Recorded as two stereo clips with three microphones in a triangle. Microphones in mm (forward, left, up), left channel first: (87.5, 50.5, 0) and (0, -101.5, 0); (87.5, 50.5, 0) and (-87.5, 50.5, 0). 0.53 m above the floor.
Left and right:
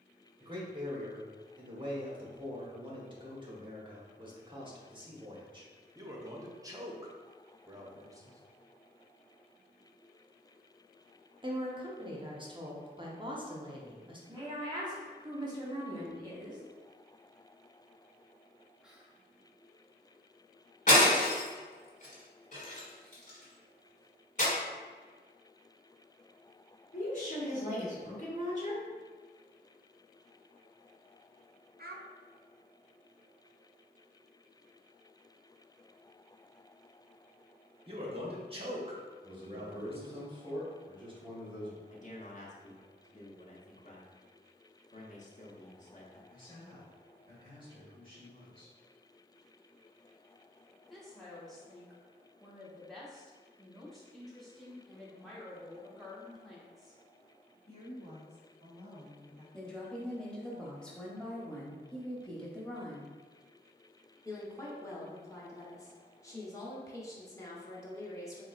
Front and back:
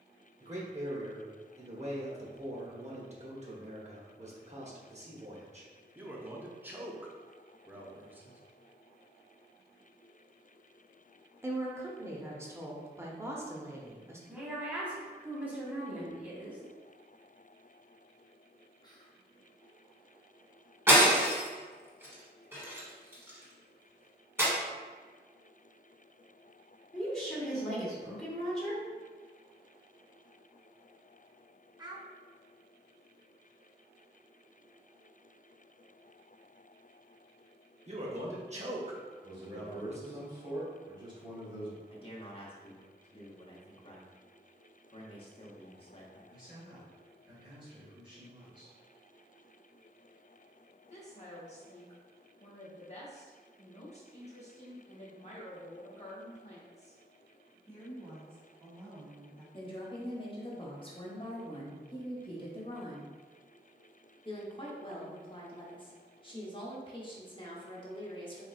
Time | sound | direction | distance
0.4 | a man speaking | 165° right | 1.0 m
6.0 | a man speaking | 125° right | 0.6 m
11.4 | a woman speaking | 125° right | 0.6 m
14.3 | a woman speaking | 115° right | 1.2 m
18.8 | whispering | 35° right | 1.0 m
20.9 | breaking glass | 105° left | 1.3 m
26.9 | a woman speaking | 85° left | 1.4 m
31.8 | a child speaking | 120° right | 0.5 m
37.9 | a man speaking | 160° right | 1.0 m
39.2 | a man speaking | 145° right | 1.3 m
41.9 | a man speaking | 45° left | 0.9 m
46.3 | a man speaking | 130° left | 1.8 m
50.8 | a woman speaking | 30° right | 1.0 m
57.7 | a woman speaking | 105° left | 1.7 m
59.5 | a woman speaking | 20° right | 1.0 m
64.2 | a woman speaking | 10° left | 0.9 m